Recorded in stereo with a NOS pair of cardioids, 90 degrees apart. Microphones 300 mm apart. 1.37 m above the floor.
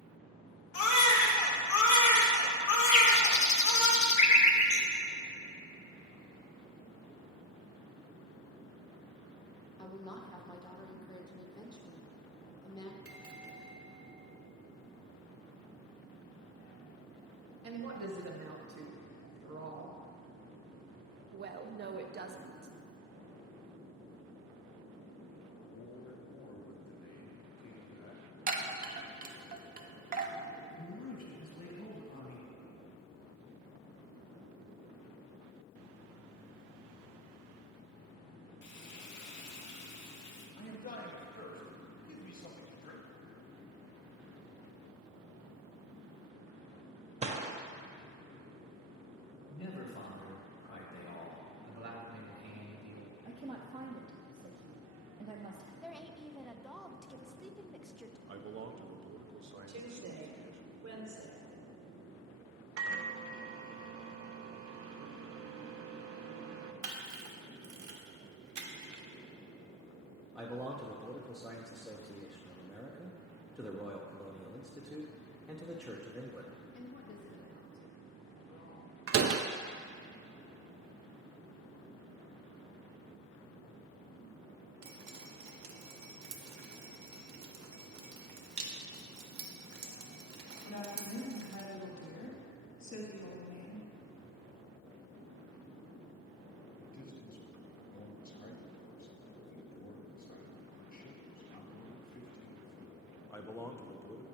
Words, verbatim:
I will not have my daughter encourage me eventually. And that... And what does it amount to, after all? Well, no, it doesn't. I belong to the political science. Tuesday, Wednesday. I belong to the Political Science Association of America, to the Royal Colonial Institute, and to the Church of England. And what is it about? Good afternoon, my little dear, says the old man. Distance along the side of the door to the side of the ship is not more than fifteen feet. I belong to the political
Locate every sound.
0.7 s a baby crying: 70° left, 1.3 m
2.9 s a bird: 25° left, 0.6 m
9.8 s a woman speaking: 15° left, 0.9 m
13.1 s a bell: 50° right, 1.1 m
17.6 s a woman speaking: 50° right, 1.3 m
21.3 s a woman speaking: 35° right, 0.6 m
25.7 s a man speaking: 55° left, 1.2 m
28.5 s a chime: 30° right, 0.7 m
30.7 s a man speaking: 45° left, 1.8 m
38.6 s frying: 40° left, 0.7 m
40.6 s a man speaking: 30° left, 1.4 m
47.2 s a gunshot: 20° right, 0.7 m
49.5 s a man speaking: 35° left, 1.3 m
51.6 s a man speaking: 40° right, 1.2 m
53.2 s a woman speaking: 20° right, 0.7 m
55.8 s a woman speaking: straight ahead, 0.5 m
58.3 s a man speaking: 45° right, 0.6 m
59.7 s a woman speaking: 55° right, 1.2 m
62.8 s a microwave: 50° right, 0.6 m
66.8 s a camera shutter: 65° right, 1.0 m
70.3 s a man speaking: straight ahead, 0.6 m
76.7 s a woman speaking: 45° left, 0.9 m
79.1 s a door slam: 50° right, 0.6 m
84.8 s dripping: 70° right, 1.0 m
90.6 s a woman speaking: 65° left, 1.5 m
96.8 s a man speaking: 30° left, 0.8 m
103.3 s a man speaking: 10° left, 0.6 m